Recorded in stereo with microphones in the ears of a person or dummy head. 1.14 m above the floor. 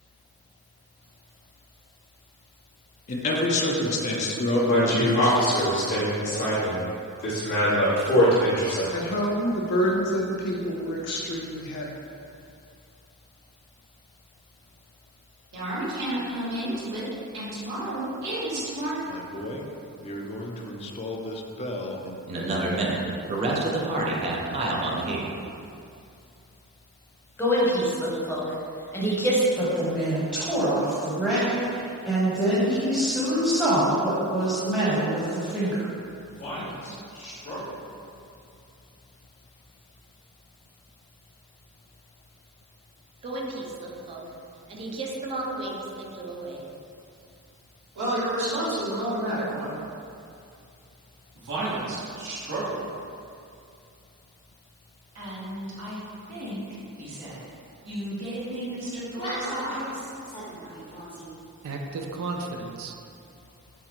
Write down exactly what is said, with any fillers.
In every circumstance throughout my chief officer was standing beside him. This man of fourth age said, "And oh, the burdens of the people were extremely heavy." The army cannot come into it and swallow any storm. My boy, we are going to install this bell. In another minute, the rest of the party had a pile on heat. Go in peace, little fellow, and he kissed the little man, tore off the ring. And then he soon saw what was the matter with the finger. Why such struggle? Go in peace, little folk. And he kissed them on the wings and flew away. Well, your son's a little matter. Violence, struggle. And I think, he said, you gave Mister Glass. Act of confidence.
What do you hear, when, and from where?
3.1 s a man speaking: 40° left (ahead or behind), 0.5 m
4.7 s a man speaking: 60° left (ahead or behind), 1.8 m
8.9 s a woman speaking: 55° left (ahead or behind), 0.6 m
15.5 s a woman speaking: 65° right (ahead or behind), 1.9 m
19.1 s a man speaking: 35° left (ahead or behind), 0.5 m
22.3 s a man speaking: 30° right (ahead or behind), 0.7 m
27.4 s a woman speaking: 15° left (ahead or behind), 0.9 m
29.6 s a woman speaking: 5° right (ahead or behind), 1.2 m
36.3 s a man speaking: 40° left (ahead or behind), 1.9 m
43.2 s a woman speaking: 30° right (ahead or behind), 0.7 m
48.0 s a woman speaking: 80° right, 1.9 m
51.4 s a man speaking: 75° right (ahead or behind), 1.4 m
55.1 s a woman speaking: 80° right, 1.8 m
59.1 s a woman speaking: 25° left (ahead or behind), 1.4 m
61.6 s a man speaking: 80° right, 0.6 m